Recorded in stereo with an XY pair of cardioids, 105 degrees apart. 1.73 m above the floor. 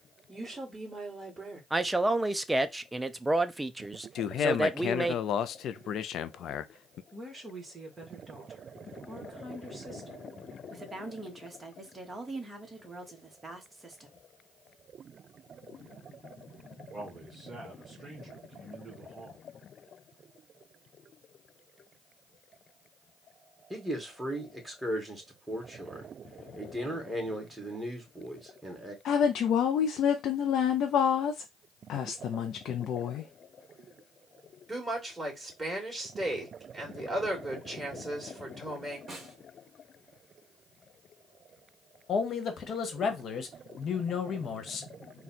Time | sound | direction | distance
0.3 | a woman speaking | 20° right | 2 m
1.7 | a man speaking | 10° right | 0.5 m
4.2 | a man speaking | 65° left | 0.5 m
7.1 | a woman speaking | 30° right | 1.7 m
10.7 | a woman speaking | 20° right | 1.4 m
16.9 | a man speaking | 30° right | 1.5 m
23.7 | a man speaking | 10° right | 1.9 m
29.1 | a woman speaking | 70° left | 0.6 m
34.7 | a woman speaking | 15° right | 2.5 m
39.1 | a snare drum | 35° right | 2 m
42.1 | a man speaking | 50° left | 1.2 m